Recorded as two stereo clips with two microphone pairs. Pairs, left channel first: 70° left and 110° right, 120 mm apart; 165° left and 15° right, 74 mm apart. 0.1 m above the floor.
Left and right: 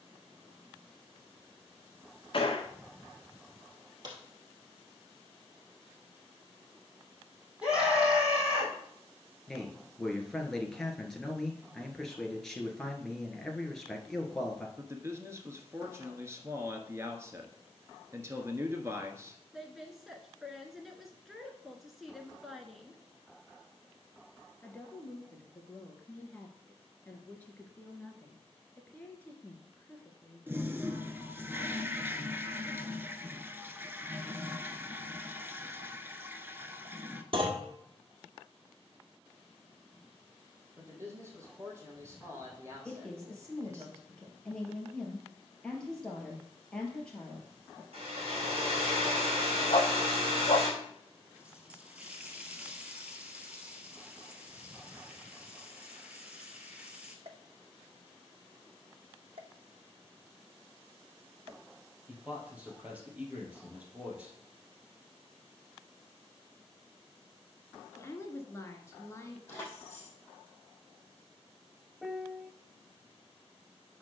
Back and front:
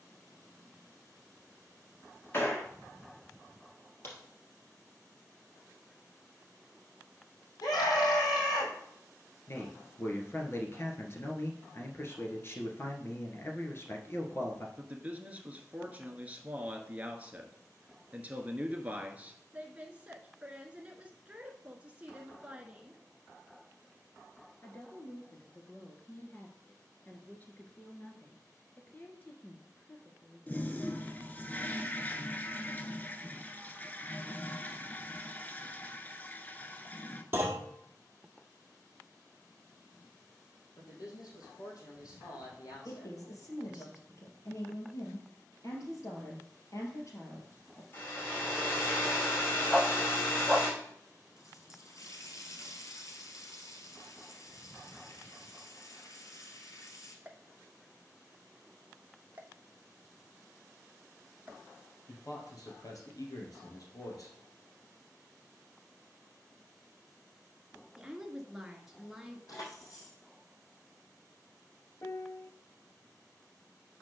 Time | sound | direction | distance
2.3 | a gunshot | 115° left | 2.0 m
4.0 | a crack | 155° right | 3 m
7.6 | a scream | 175° left | 4 m
9.5 | a man speaking | 155° left | 1.4 m
14.8 | a man speaking | 65° right | 1.2 m
19.5 | a woman speaking | 20° right | 1.1 m
24.6 | a woman speaking | 130° left | 1.4 m
30.5 | a toilet flushing | 165° right | 0.7 m
37.3 | a clunk | 70° right | 1.6 m
40.8 | a man speaking | 170° right | 3.5 m
42.9 | a woman speaking | 150° left | 3 m
47.9 | a hair dryer | 140° right | 2.5 m
49.7 | a dog barking | 80° left | 1.2 m
51.4 | a running tap | 175° left | 1.5 m
57.2 | a pop | 80° right | 0.8 m
62.1 | a man speaking | 175° left | 2.5 m
68.0 | a woman speaking | 60° left | 1.4 m
69.5 | keys jangling | 145° left | 3 m
72.0 | a piano | 160° left | 0.5 m